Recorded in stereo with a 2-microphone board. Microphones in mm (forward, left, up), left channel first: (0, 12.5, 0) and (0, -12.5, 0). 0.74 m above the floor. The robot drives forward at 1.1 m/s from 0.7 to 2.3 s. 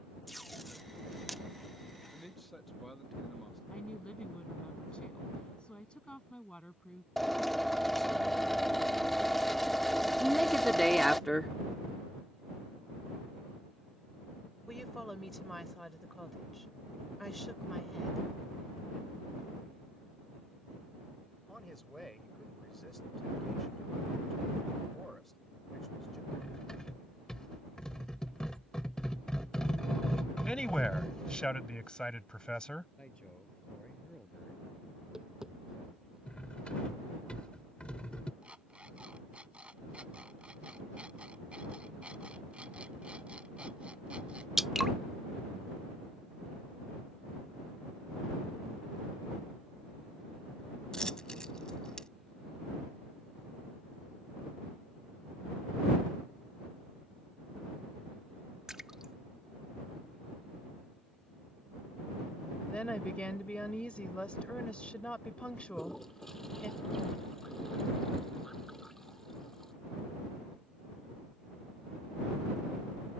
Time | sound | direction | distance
0.3 | tape being pulled | 5° left (ahead or behind) | ?
2.1 | a man speaking | 5° left (ahead or behind) | ?
3.7 | a woman speaking | 50° left (ahead or behind) | ?
7.2 | a drill | 10° left (ahead or behind) | ?
10.2 | a woman speaking | 5° left (ahead or behind) | ?
14.7 | a woman speaking | 5° left (ahead or behind) | ?
21.5 | a man speaking | 5° left (ahead or behind) | ?
26.3 | cutlery clinking | 30° left (ahead or behind) | ?
30.4 | a man speaking | 40° left (ahead or behind) | ?
33.0 | a man speaking | 50° left (ahead or behind) | ?
35.0 | tapping | 25° right (ahead or behind) | ?
36.3 | cutlery clinking | 55° left (ahead or behind) | ?
38.4 | an alarm clock | 60° right (ahead or behind) | ?
44.6 | dripping | 15° right (ahead or behind) | ?
50.9 | a dropped coin | 30° left (ahead or behind) | ?
58.7 | a splash | 25° right (ahead or behind) | ?
62.7 | a woman speaking | 55° left (ahead or behind) | ?
65.7 | a toilet flushing | 20° left (ahead or behind) | ?